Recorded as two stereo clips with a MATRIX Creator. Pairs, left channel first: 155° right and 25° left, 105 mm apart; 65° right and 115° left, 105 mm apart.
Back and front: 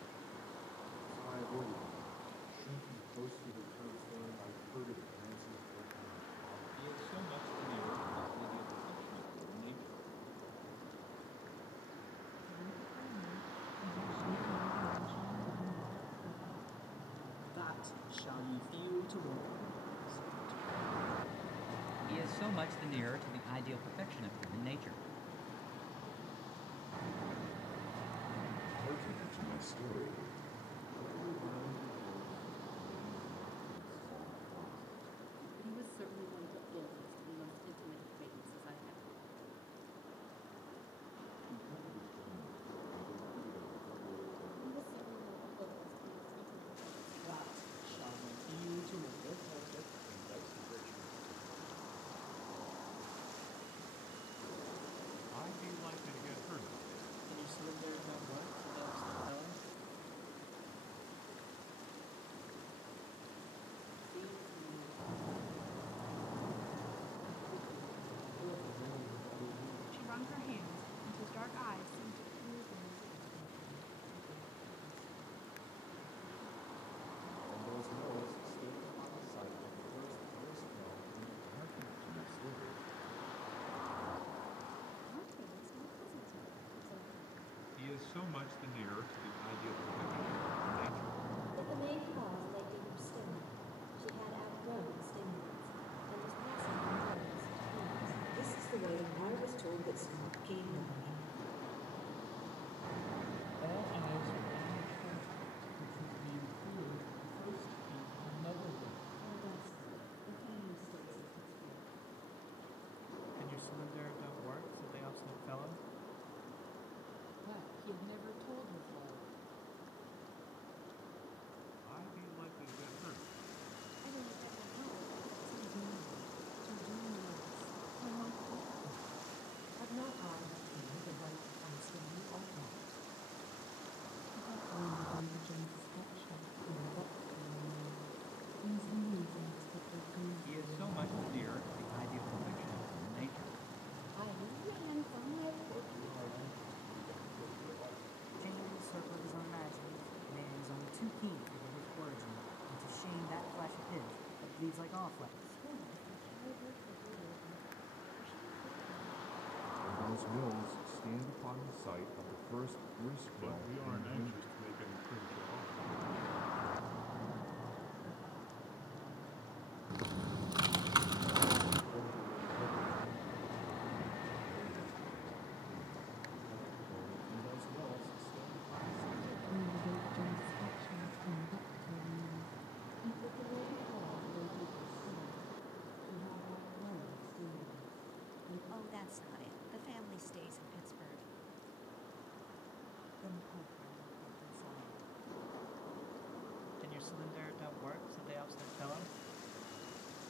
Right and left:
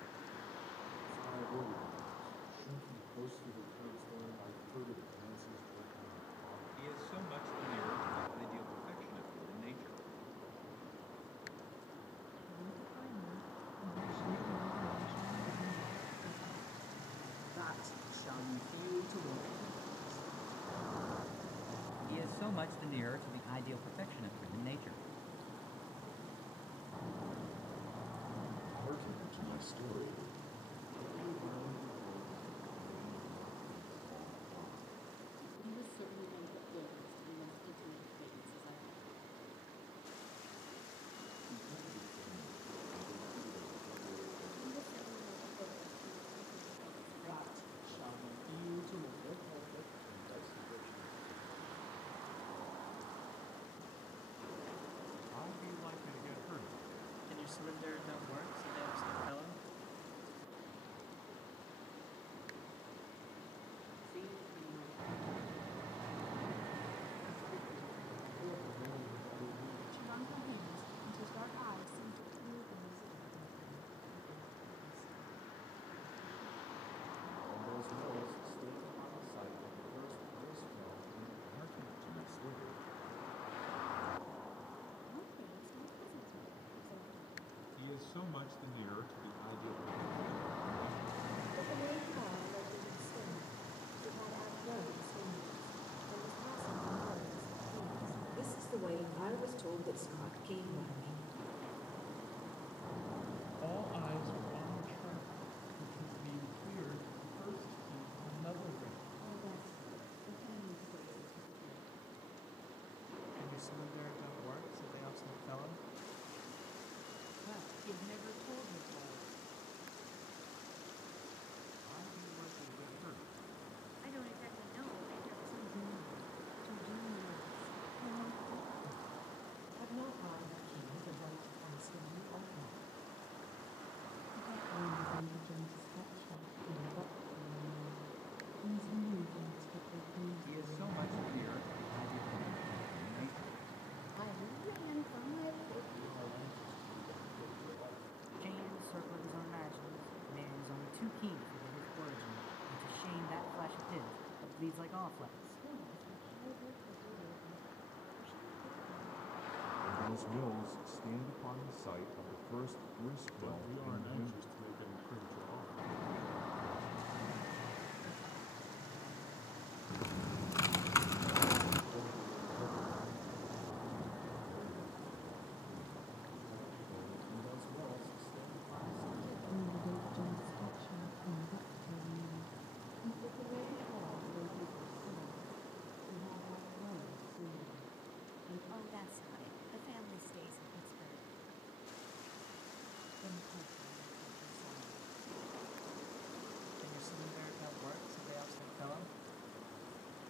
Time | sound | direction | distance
1.1 | a man speaking | 100° left | 6 m
6.8 | a man speaking | 165° right | 3 m
12.5 | a woman speaking | 160° right | 2 m
17.5 | a woman speaking | 170° left | 2.5 m
22.1 | a man speaking | 50° right | 1.1 m
28.6 | a man speaking | 145° left | 4 m
31.0 | a man speaking | 65° left | 6.5 m
35.6 | a woman speaking | 45° right | 3 m
41.5 | a man speaking | 100° left | 7 m
44.6 | a woman speaking | 30° left | 4 m
47.2 | a woman speaking | 60° left | 5.5 m
49.2 | a man speaking | 125° left | 5 m
55.3 | a man speaking | 80° right | 1.1 m
57.3 | a man speaking | 20° left | 2 m
64.0 | a woman speaking | 150° right | 3 m
68.4 | a man speaking | 155° left | 5 m
69.9 | a woman speaking | 125° left | 1.7 m
72.4 | a woman speaking | 100° left | 7.5 m
77.5 | a man speaking | 145° left | 8 m
81.4 | a man speaking | 10° right | 2.5 m
85.1 | a woman speaking | 100° right | 2 m
87.8 | a man speaking | 75° right | 1.6 m
91.6 | a woman speaking | 50° left | 6 m
98.3 | a woman speaking | 175° right | 5.5 m
103.6 | a woman speaking | 145° right | 3 m
109.2 | a woman speaking | 165° left | 7 m
113.4 | a man speaking | 100° right | 1.8 m
117.4 | a woman speaking | 10° left | 1.9 m
121.8 | a man speaking | 145° left | 2 m
124.0 | a woman speaking | 35° left | 3 m
125.5 | a woman speaking | 145° right | 2 m
128.0 | a woman speaking | 95° left | 7 m
134.4 | a woman speaking | 165° left | 6 m
140.4 | a man speaking | 140° left | 1.2 m
144.2 | a woman speaking | 15° right | 3 m
145.7 | a man speaking | 75° left | 6.5 m
148.4 | a man speaking | 170° left | 1.6 m
155.4 | a woman speaking | 115° left | 6 m
159.8 | a man speaking | 30° right | 1.7 m
163.4 | a man speaking | 45° right | 1.7 m
169.9 | typing on a keyboard | 15° right | 0.5 m
171.9 | a man speaking | 115° left | 9 m
177.3 | a man speaking | 145° left | 4.5 m
179.2 | a woman speaking | 20° right | 2.5 m
183.2 | a woman speaking | 165° left | 5.5 m
188.7 | a woman speaking | 125° left | 1.0 m
193.2 | a woman speaking | 70° left | 1.4 m
196.8 | a man speaking | 90° left | 1.6 m